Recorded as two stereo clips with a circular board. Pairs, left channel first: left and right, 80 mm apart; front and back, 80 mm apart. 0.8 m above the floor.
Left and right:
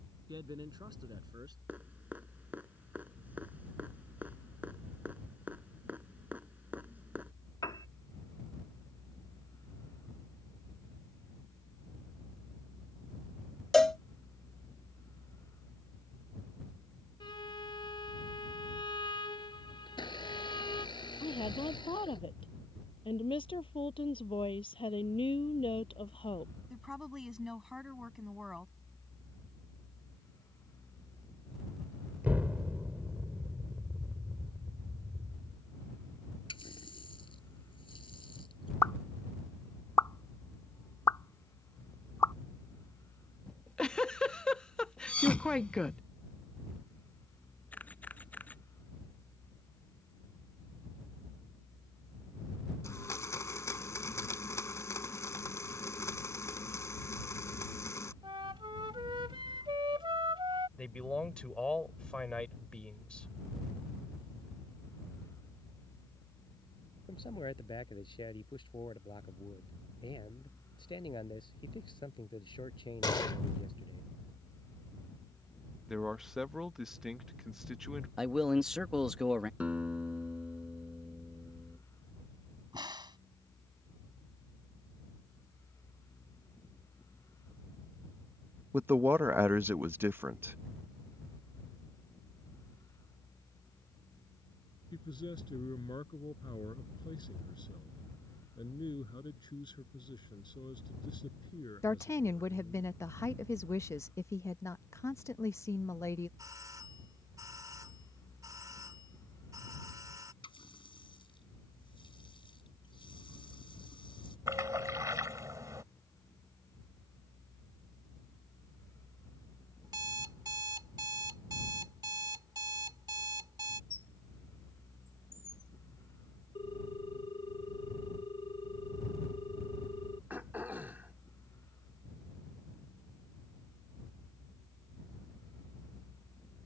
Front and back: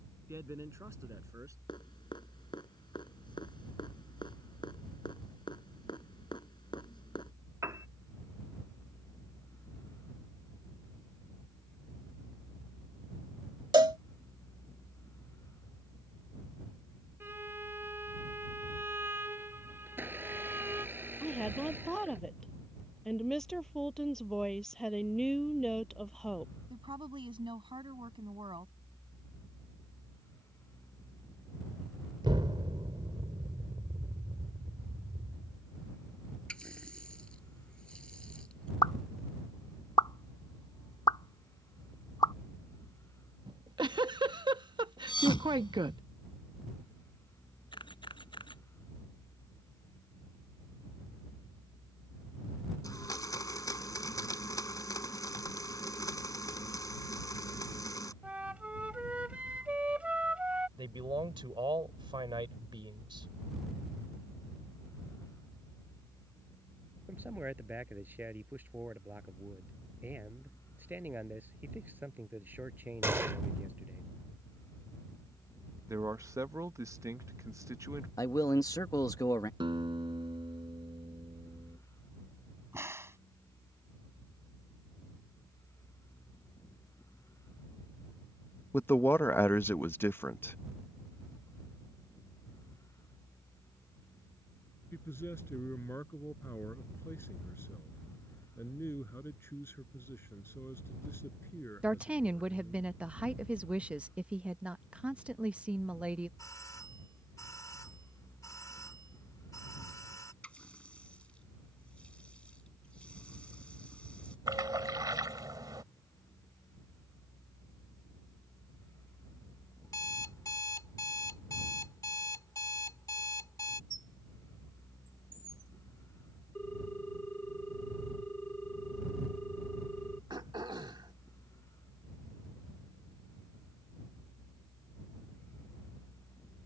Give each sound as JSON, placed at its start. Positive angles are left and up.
{"t": 0.3, "sound": "a man speaking", "azimuth_deg": -125}
{"t": 1.7, "sound": "dripping", "azimuth_deg": -20}
{"t": 7.6, "sound": "a piano", "azimuth_deg": 130}
{"t": 13.7, "sound": "a cowbell", "azimuth_deg": 175}
{"t": 17.2, "sound": "a violin", "azimuth_deg": 115}
{"t": 19.9, "sound": "a blender", "azimuth_deg": 115}
{"t": 21.2, "sound": "a woman speaking", "azimuth_deg": 85}
{"t": 26.7, "sound": "a woman speaking", "azimuth_deg": -175}
{"t": 32.2, "sound": "an explosion", "azimuth_deg": -160}
{"t": 36.5, "sound": "a running tap", "azimuth_deg": 75}
{"t": 38.8, "sound": "a pop", "azimuth_deg": 30}
{"t": 43.5, "sound": "a giggle", "azimuth_deg": 170}
{"t": 45.1, "sound": "a thud", "azimuth_deg": 15}
{"t": 47.7, "sound": "a camera shutter", "azimuth_deg": 20}
{"t": 52.8, "sound": "a blender", "azimuth_deg": 35}
{"t": 58.2, "sound": "a flute", "azimuth_deg": -105}
{"t": 60.8, "sound": "a man speaking", "azimuth_deg": 165}
{"t": 67.1, "sound": "a man speaking", "azimuth_deg": 110}
{"t": 73.0, "sound": "a gunshot", "azimuth_deg": 120}
{"t": 75.9, "sound": "a man speaking", "azimuth_deg": -170}
{"t": 78.2, "sound": "a man speaking", "azimuth_deg": -10}
{"t": 79.6, "sound": "a guitar", "azimuth_deg": -165}
{"t": 82.7, "sound": "a crack", "azimuth_deg": -125}
{"t": 88.7, "sound": "a man speaking", "azimuth_deg": -45}
{"t": 94.9, "sound": "a man speaking", "azimuth_deg": 60}
{"t": 101.8, "sound": "a woman speaking", "azimuth_deg": 115}
{"t": 106.4, "sound": "a doorbell", "azimuth_deg": -45}
{"t": 110.4, "sound": "a running tap", "azimuth_deg": 75}
{"t": 114.5, "sound": "a splash", "azimuth_deg": -140}
{"t": 119.8, "sound": "an alarm clock", "azimuth_deg": -50}
{"t": 123.9, "sound": "a squeak", "azimuth_deg": -30}
{"t": 126.5, "sound": "a ringtone", "azimuth_deg": 70}
{"t": 130.3, "sound": "throat clearing", "azimuth_deg": -160}